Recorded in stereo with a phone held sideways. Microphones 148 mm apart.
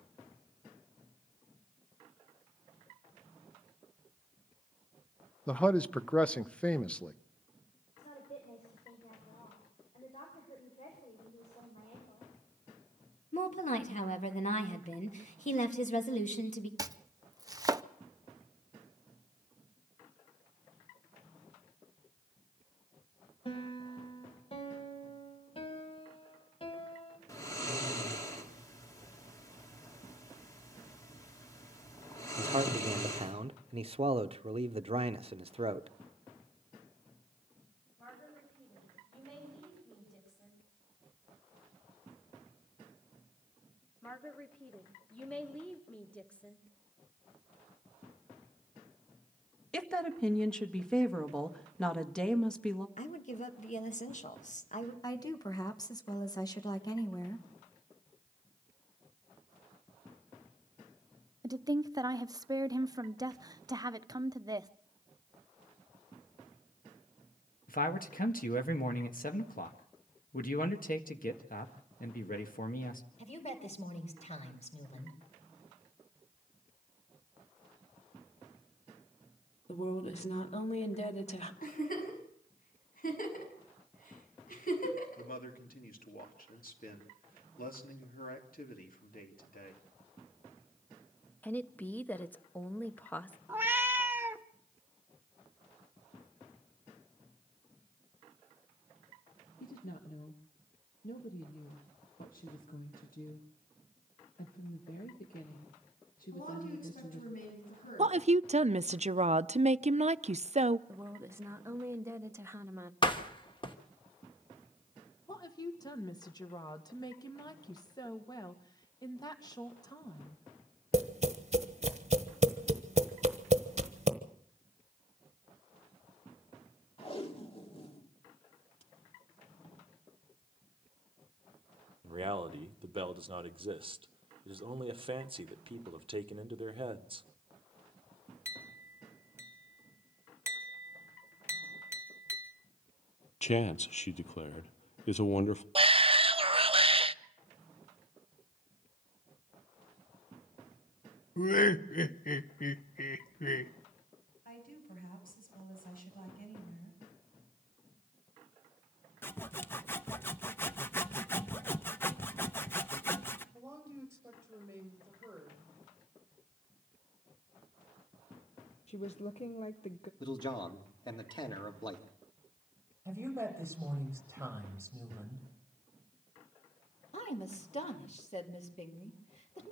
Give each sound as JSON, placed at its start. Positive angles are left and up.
{"t": 5.5, "sound": "a man speaking", "side_deg": 10, "distance_m": 0.7}
{"t": 8.0, "sound": "a woman speaking", "side_deg": 50, "distance_m": 5.0}
{"t": 13.3, "sound": "a woman speaking", "side_deg": 60, "distance_m": 2.0}
{"t": 16.8, "sound": "chopping", "side_deg": -25, "distance_m": 0.6}
{"t": 23.4, "sound": "a piano", "side_deg": 40, "distance_m": 1.8}
{"t": 27.3, "sound": "snoring", "side_deg": 25, "distance_m": 3.5}
{"t": 32.4, "sound": "a man speaking", "side_deg": -45, "distance_m": 0.8}
{"t": 38.0, "sound": "a woman speaking", "side_deg": 5, "distance_m": 9.0}
{"t": 44.0, "sound": "a woman speaking", "side_deg": 10, "distance_m": 1.9}
{"t": 49.7, "sound": "a woman speaking", "side_deg": 5, "distance_m": 1.7}
{"t": 53.0, "sound": "a woman speaking", "side_deg": 60, "distance_m": 2.0}
{"t": 55.0, "sound": "a woman speaking", "side_deg": 25, "distance_m": 1.6}
{"t": 61.4, "sound": "a woman speaking", "side_deg": -25, "distance_m": 0.8}
{"t": 67.7, "sound": "a man speaking", "side_deg": 75, "distance_m": 1.6}
{"t": 73.2, "sound": "a woman speaking", "side_deg": 50, "distance_m": 4.0}
{"t": 79.7, "sound": "a woman speaking", "side_deg": 50, "distance_m": 2.5}
{"t": 81.6, "sound": "a giggle", "side_deg": 80, "distance_m": 6.5}
{"t": 85.2, "sound": "a man speaking", "side_deg": 85, "distance_m": 3.0}
{"t": 91.4, "sound": "a woman speaking", "side_deg": 10, "distance_m": 1.0}
{"t": 93.5, "sound": "a cat meowing", "side_deg": -15, "distance_m": 1.0}
{"t": 99.6, "sound": "a woman speaking", "side_deg": 80, "distance_m": 2.0}
{"t": 106.3, "sound": "a woman speaking", "side_deg": 75, "distance_m": 9.5}
{"t": 108.0, "sound": "a woman speaking", "side_deg": -50, "distance_m": 0.6}
{"t": 110.9, "sound": "a woman speaking", "side_deg": -20, "distance_m": 1.1}
{"t": 113.0, "sound": "a door slam", "side_deg": 35, "distance_m": 1.6}
{"t": 115.3, "sound": "a woman speaking", "side_deg": 25, "distance_m": 1.7}
{"t": 120.9, "sound": "tapping", "side_deg": -50, "distance_m": 1.2}
{"t": 127.0, "sound": "tape being pulled", "side_deg": 40, "distance_m": 2.0}
{"t": 132.0, "sound": "a man speaking", "side_deg": -40, "distance_m": 1.1}
{"t": 138.4, "sound": "a clink", "side_deg": -20, "distance_m": 1.3}
{"t": 143.4, "sound": "a man speaking", "side_deg": 50, "distance_m": 0.6}
{"t": 145.8, "sound": "a shout", "side_deg": -40, "distance_m": 0.6}
{"t": 151.4, "sound": "laughter", "side_deg": 70, "distance_m": 0.8}
{"t": 154.4, "sound": "a woman speaking", "side_deg": 90, "distance_m": 7.5}
{"t": 159.2, "sound": "sawing", "side_deg": 15, "distance_m": 0.7}
{"t": 163.5, "sound": "a woman speaking", "side_deg": -15, "distance_m": 7.0}
{"t": 168.9, "sound": "a woman speaking", "side_deg": 50, "distance_m": 0.8}
{"t": 170.2, "sound": "a man speaking", "side_deg": 30, "distance_m": 2.5}
{"t": 173.1, "sound": "a woman speaking", "side_deg": -15, "distance_m": 7.0}
{"t": 177.1, "sound": "a woman speaking", "side_deg": 50, "distance_m": 2.5}